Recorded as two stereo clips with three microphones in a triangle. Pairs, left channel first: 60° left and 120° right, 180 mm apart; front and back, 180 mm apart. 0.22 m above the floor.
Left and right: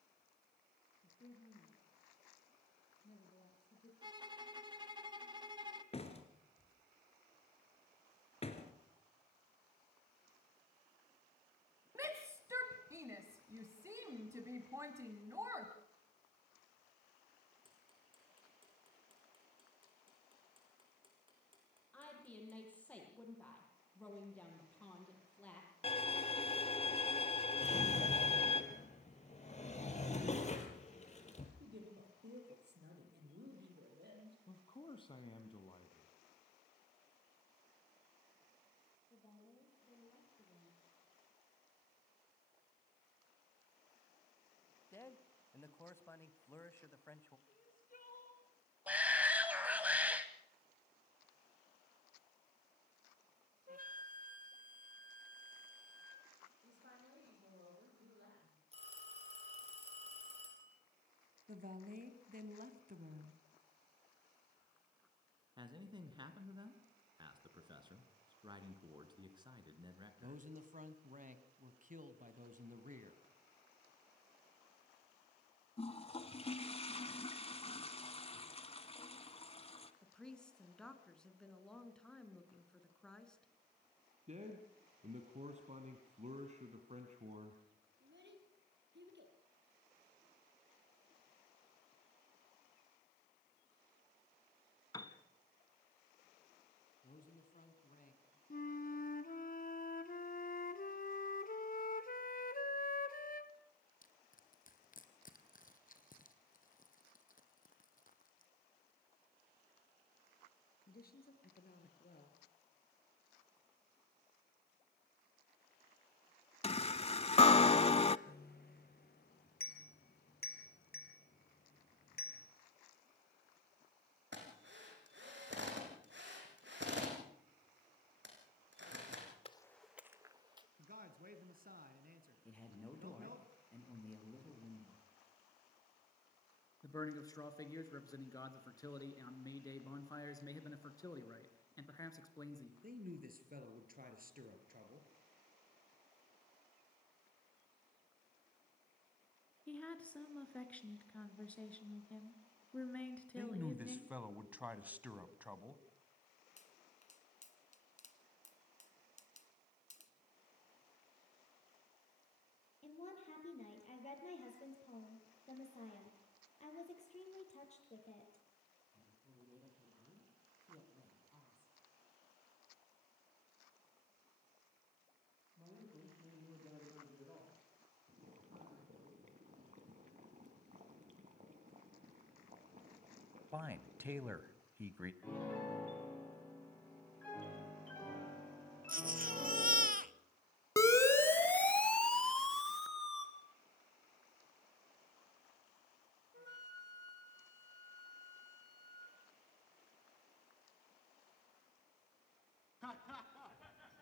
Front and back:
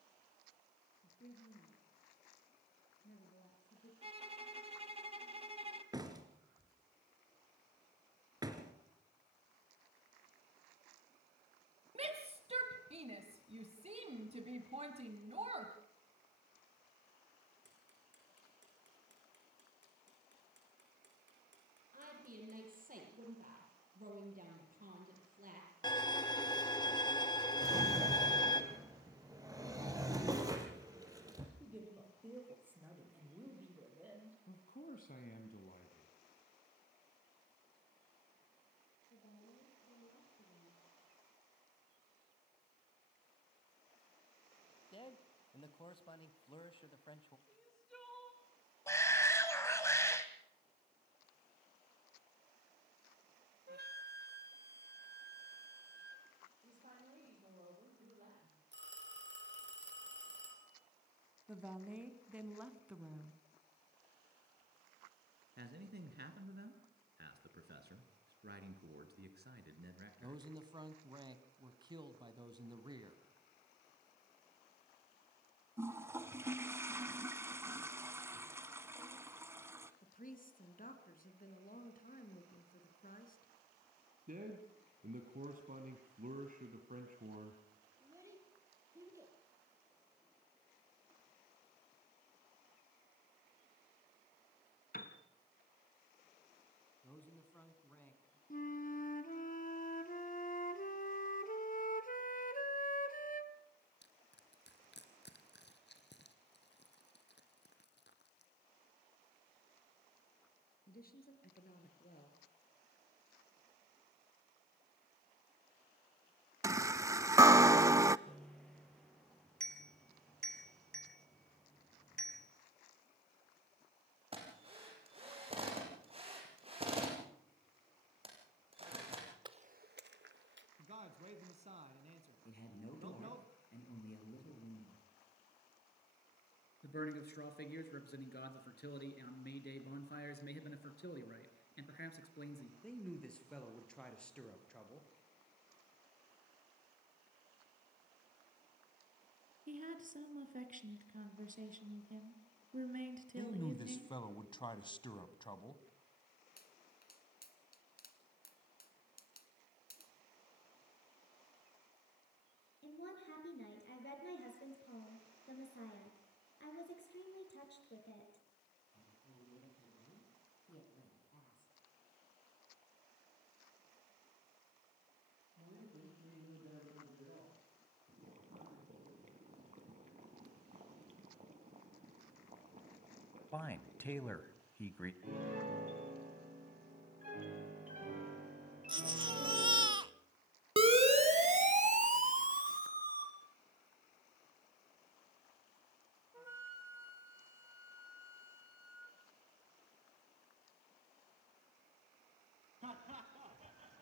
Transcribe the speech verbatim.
Mister Penis, you seem to be pointing north. I'd be a nice sight, wouldn't I? Rowing down the pond at the flat. You give him a fearful snubbing and we'll be there then. Of course I am delighted. Then, in the corresponding flourish of the French horn. The valet then left the room. Has anything happened to them? Asked the professor, striding towards the excited Ned Rector. Those in the front rank were killed by those in the rear. The priests and doctors have been a long time looking for the Christ. Dead, in the corresponding flourish of the French horn. Ready? Here we go. Those in the front rank. Conditions of economic wealth. The guards waved him aside and answered. It had no door no, no. and only a little window. The burning of straw figures representing gods of fertility on May Day bonfires may have been a fertility rite, and perhaps explains the... They knew this fellow would try to stir up trouble. He had some affectionate conversation with him, remained till evening. They knew this fellow would try to stir up trouble. In one happy night, I read my husband's poem, The Messiah. I was extremely touched with it. Fine, Taylor, he greeted. Ha ha ha!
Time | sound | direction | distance
1.0 | a woman speaking | 15° left | 4.5 m
4.0 | a violin | 165° right | 1.5 m
5.9 | a door slam | 115° left | 2.5 m
11.9 | a shout | 175° left | 1.6 m
17.6 | ticking | straight behind | 6 m
21.9 | a woman speaking | 140° left | 7.5 m
25.8 | a violin | 45° left | 1.8 m
27.6 | a drawer | 110° left | 3.5 m
31.6 | a man speaking | 100° right | 7.5 m
34.5 | a man speaking | 5° left | 1.8 m
39.1 | a woman speaking | 10° right | 7 m
44.9 | a man speaking | straight ahead | 1.3 m
47.5 | crying | 85° left | 3 m
48.9 | a shout | 50° right | 1.4 m
53.7 | a flute | 160° right | 1.5 m
56.6 | a woman speaking | 135° right | 10 m
58.7 | a phone ringing | 175° right | 7.5 m
61.5 | a woman speaking | 100° right | 2.0 m
65.6 | a man speaking | straight behind | 2.5 m
70.2 | a man speaking | 125° right | 1.8 m
75.8 | a toilet flushing | 105° left | 1.4 m
80.0 | a woman speaking | 25° right | 2.5 m
84.3 | a man speaking | 160° right | 2 m
88.0 | a child speaking | 105° right | 5 m
94.9 | a piano | 5° right | 1.9 m
97.0 | a man speaking | 80° left | 2.5 m
98.5 | a flute | 30° left | 1.2 m
104.0 | crushing | 20° left | 1.9 m
110.9 | a woman speaking | 30° left | 3.5 m
116.6 | a chime | 110° left | 0.5 m
118.3 | a bicycle bell | 85° left | 3.5 m
124.3 | a drill | 120° right | 6 m
129.4 | footsteps | 115° left | 0.6 m
130.8 | a man speaking | 140° right | 1.8 m
132.4 | a man speaking | 20° right | 5 m
136.8 | a man speaking | 10° right | 3 m
142.8 | a man speaking | 85° right | 3.5 m
149.7 | a woman speaking | 140° left | 3 m
153.4 | a man speaking | 45° right | 1.5 m
156.6 | a pop | 20° left | 1.9 m
162.8 | a woman speaking | 10° left | 7.5 m
168.9 | a woman speaking | 40° right | 8 m
175.6 | a man speaking | 170° left | 10 m
178.1 | boiling | 150° right | 2.5 m
183.5 | a man speaking | 60° right | 1.0 m
185.2 | a piano | 140° left | 7.5 m
188.9 | a baby crying | 125° right | 0.5 m
190.8 | a siren | 130° left | 2 m
196.3 | a flute | 100° right | 4 m
202.8 | laughter | 145° left | 2 m